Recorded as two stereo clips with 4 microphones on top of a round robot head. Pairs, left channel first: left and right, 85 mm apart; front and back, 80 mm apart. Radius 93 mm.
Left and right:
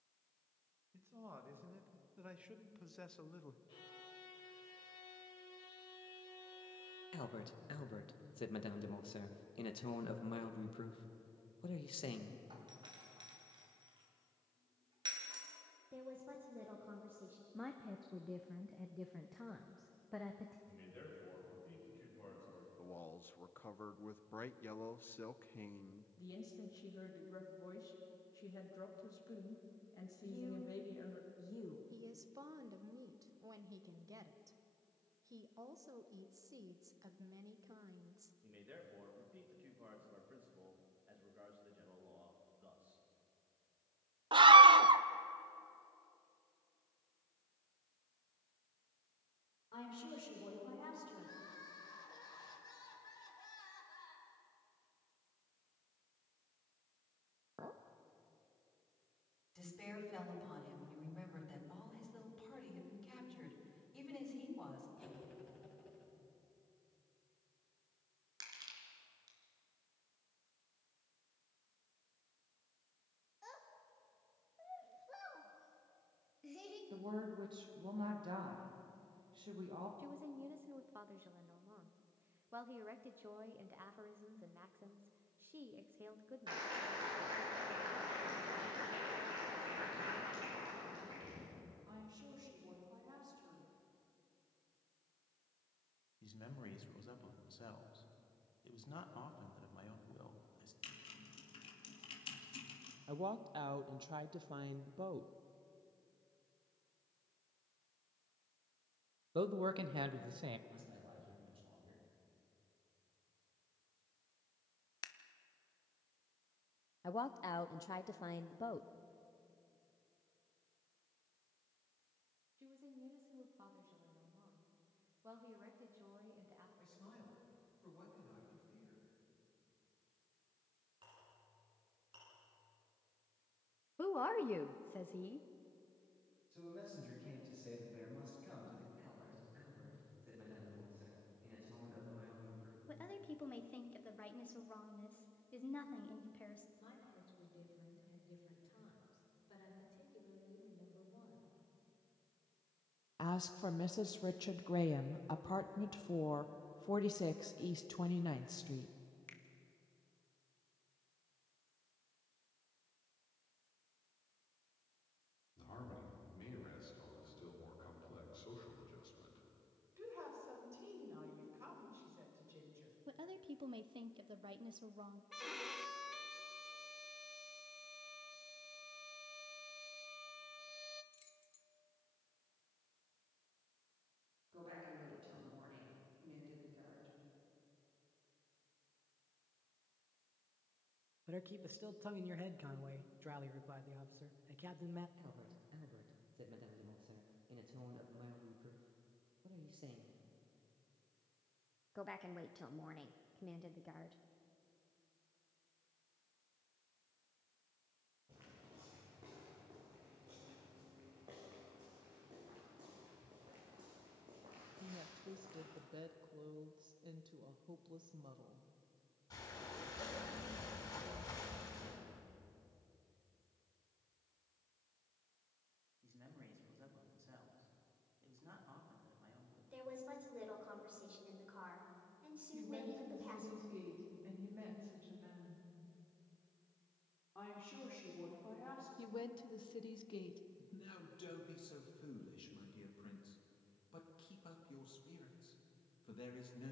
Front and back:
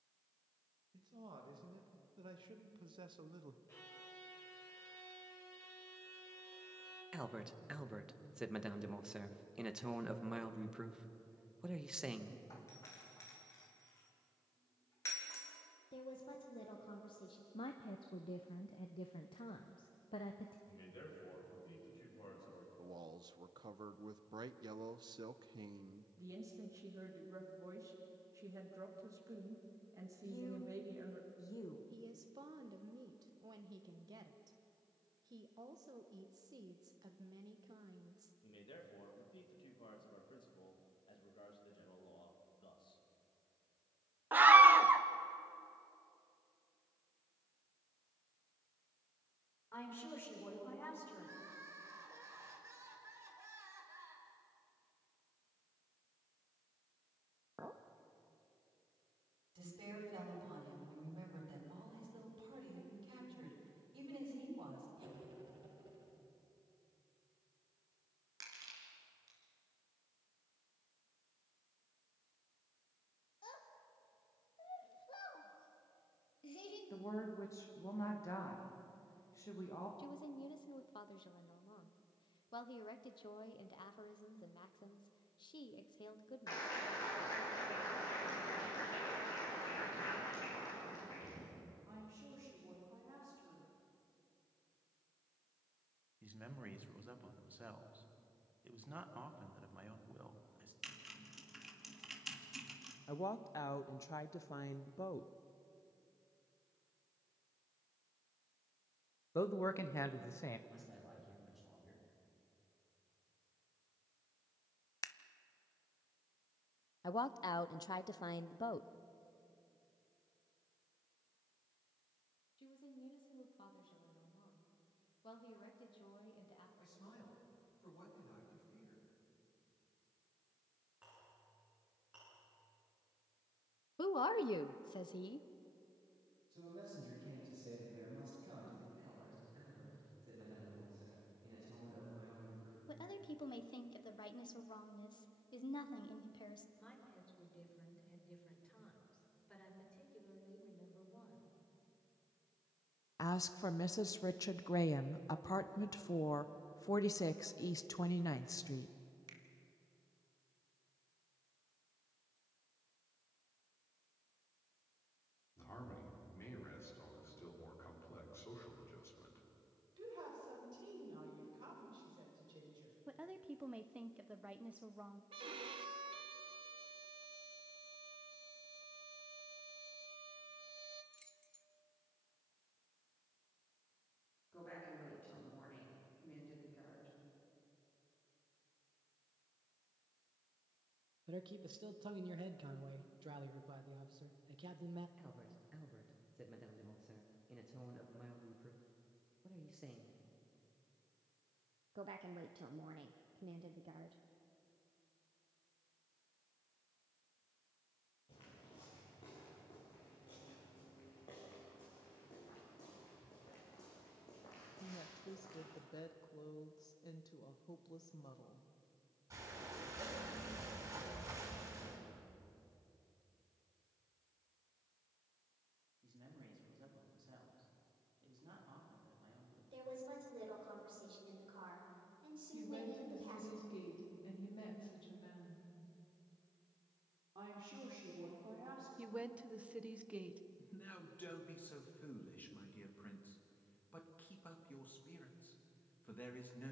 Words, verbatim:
It's odd, isn't it, that I shouldn't possess a little. "Albert, Albert," said Madame de Morcerf, in a tone of mild reproof, "what are you saying?" There was but little conversation. My pets were different at different times, but at the t- You may therefore repeat the two parts of your The walls were covered with bright yellow silk hanging. The instant she heard the gruff voice, she had dropped her spoon, and seizing a You- baby under You. He is fond of meat when he can get it. He also eats seeds of many kinds. You may therefore repeat the two parts of our principle as regards to the general law, thus. I am sure she would if I asked her. Despair fell upon him when he remembered that all his little party had been captured, even as he was. The word which will not die. Should we all? She was in unison with Father Gillenormand. While he erected joy into aphorisms and maxims, she exhaled goodness. I am sure she would if I asked her. These memories rose up of themselves. It was not often that of my own will I I walked out and tried to find the boat. Though the work in hand was the same, Must I lie here much longer? I walked out and tried to find the boat. She was in unison with Father Gillenormand. While he erected joy into aphorisms. I smiled, for what can I but fear? Who are you? Says he. So a messenger came to say the bear must come to the "Albert, Albert," said Madame de Morcerf, in a tone of mild reproof. What other people may think of the rightness or wrongness is nothing in comparison. My pets were different at different times, but I particularly remember one. Ask for Missus Richard Graham, apartment four, forty-six East twenty-ninth Street. Harmony may rest on a still more complex social adjustment. "Do have some tea now you've come," she said to Ginger. What other people may think of the rightness or wrong. Go back and wait till morning, commanded the guard. "Better keep a still tongue in your head, Conway," dryly replied the officer. "And Captain Matt—" "Albert, Albert," said Madame de Morcerf, in a tone of mild reproof, "what are you saying?" "Go back and wait till morning," commanded the guard. He had twisted the bedclothes into a hopeless muddle. These memories rose up of themselves. It was not often that of my own will. There was but little conversation in the car, and soon he many went of to the, the passengers. City's gate, and he met such a man. I am sure she would if I asked. He went to the city's gate. Now don't be so foolish, my dear prince, but keep up your spirits, for there is no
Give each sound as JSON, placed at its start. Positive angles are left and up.
{"t": 0.9, "sound": "a man speaking", "azimuth_deg": -145, "distance_m": 3.0}
{"t": 3.7, "sound": "a violin", "azimuth_deg": 55, "distance_m": 6.5}
{"t": 7.1, "sound": "a man speaking", "azimuth_deg": 100, "distance_m": 1.6}
{"t": 12.5, "sound": "a doorbell", "azimuth_deg": -55, "distance_m": 3.0}
{"t": 15.9, "sound": "a woman speaking", "azimuth_deg": -20, "distance_m": 1.6}
{"t": 17.5, "sound": "a woman speaking", "azimuth_deg": 0, "distance_m": 0.9}
{"t": 20.7, "sound": "a man speaking", "azimuth_deg": 20, "distance_m": 7.0}
{"t": 22.8, "sound": "a man speaking", "azimuth_deg": 155, "distance_m": 0.7}
{"t": 26.2, "sound": "a woman speaking", "azimuth_deg": 135, "distance_m": 3.0}
{"t": 30.2, "sound": "a woman speaking", "azimuth_deg": 40, "distance_m": 1.9}
{"t": 31.9, "sound": "a woman speaking", "azimuth_deg": -135, "distance_m": 1.3}
{"t": 38.4, "sound": "a man speaking", "azimuth_deg": -15, "distance_m": 2.5}
{"t": 44.3, "sound": "a scream", "azimuth_deg": -110, "distance_m": 0.8}
{"t": 49.7, "sound": "a woman speaking", "azimuth_deg": 55, "distance_m": 7.5}
{"t": 51.2, "sound": "crying", "azimuth_deg": 125, "distance_m": 3.5}
{"t": 57.6, "sound": "a clink", "azimuth_deg": -120, "distance_m": 0.9}
{"t": 59.5, "sound": "a woman speaking", "azimuth_deg": 175, "distance_m": 8.5}
{"t": 65.0, "sound": "cutlery clinking", "azimuth_deg": 175, "distance_m": 6.0}
{"t": 68.4, "sound": "crushing", "azimuth_deg": -125, "distance_m": 3.5}
{"t": 73.4, "sound": "a child speaking", "azimuth_deg": 0, "distance_m": 2.0}
{"t": 76.9, "sound": "a woman speaking", "azimuth_deg": -55, "distance_m": 2.5}
{"t": 80.0, "sound": "a woman speaking", "azimuth_deg": -25, "distance_m": 1.0}
{"t": 86.5, "sound": "a clap", "azimuth_deg": -50, "distance_m": 7.0}
{"t": 91.9, "sound": "a woman speaking", "azimuth_deg": -125, "distance_m": 5.0}
{"t": 96.2, "sound": "a man speaking", "azimuth_deg": 110, "distance_m": 2.0}
{"t": 100.8, "sound": "typing on a keyboard", "azimuth_deg": 90, "distance_m": 2.5}
{"t": 103.1, "sound": "a woman speaking", "azimuth_deg": -55, "distance_m": 0.6}
{"t": 109.3, "sound": "a man speaking", "azimuth_deg": -60, "distance_m": 0.7}
{"t": 110.7, "sound": "a man speaking", "azimuth_deg": -95, "distance_m": 6.0}
{"t": 115.0, "sound": "scissors", "azimuth_deg": 45, "distance_m": 0.7}
{"t": 117.0, "sound": "a woman speaking", "azimuth_deg": 35, "distance_m": 0.6}
{"t": 122.6, "sound": "a woman speaking", "azimuth_deg": -25, "distance_m": 2.5}
{"t": 126.8, "sound": "a man speaking", "azimuth_deg": 10, "distance_m": 9.5}
{"t": 131.0, "sound": "a clink", "azimuth_deg": -105, "distance_m": 9.5}
{"t": 134.0, "sound": "a woman speaking", "azimuth_deg": 20, "distance_m": 0.7}
{"t": 136.5, "sound": "a man speaking", "azimuth_deg": -165, "distance_m": 9.0}
{"t": 139.0, "sound": "a man speaking", "azimuth_deg": -155, "distance_m": 10.0}
{"t": 142.9, "sound": "a woman speaking", "azimuth_deg": 15, "distance_m": 1.4}
{"t": 146.8, "sound": "a woman speaking", "azimuth_deg": 75, "distance_m": 7.0}
{"t": 153.2, "sound": "a woman speaking", "azimuth_deg": 35, "distance_m": 0.6}
{"t": 159.3, "sound": "a finger snap", "azimuth_deg": 160, "distance_m": 1.4}
{"t": 165.6, "sound": "a man speaking", "azimuth_deg": 55, "distance_m": 5.0}
{"t": 170.0, "sound": "a woman speaking", "azimuth_deg": -145, "distance_m": 6.0}
{"t": 173.1, "sound": "a woman speaking", "azimuth_deg": -100, "distance_m": 0.6}
{"t": 175.3, "sound": "a violin", "azimuth_deg": -175, "distance_m": 0.7}
{"t": 181.1, "sound": "keys jangling", "azimuth_deg": 75, "distance_m": 1.0}
{"t": 184.5, "sound": "a woman speaking", "azimuth_deg": -75, "distance_m": 5.0}
{"t": 191.3, "sound": "a man speaking", "azimuth_deg": -155, "distance_m": 1.2}
{"t": 195.2, "sound": "a man speaking", "azimuth_deg": -100, "distance_m": 1.4}
{"t": 201.9, "sound": "a woman speaking", "azimuth_deg": 175, "distance_m": 0.8}
{"t": 208.3, "sound": "footsteps", "azimuth_deg": -30, "distance_m": 8.0}
{"t": 214.8, "sound": "a woman speaking", "azimuth_deg": -50, "distance_m": 1.0}
{"t": 219.3, "sound": "breathing", "azimuth_deg": 135, "distance_m": 5.0}
{"t": 226.0, "sound": "a man speaking", "azimuth_deg": -145, "distance_m": 4.0}
{"t": 229.7, "sound": "a woman speaking", "azimuth_deg": -160, "distance_m": 5.5}
{"t": 232.5, "sound": "a woman speaking", "azimuth_deg": -20, "distance_m": 4.0}
{"t": 237.3, "sound": "a woman speaking", "azimuth_deg": 160, "distance_m": 4.0}
{"t": 239.0, "sound": "a woman speaking", "azimuth_deg": 105, "distance_m": 1.5}
{"t": 240.6, "sound": "a man speaking", "azimuth_deg": 65, "distance_m": 2.5}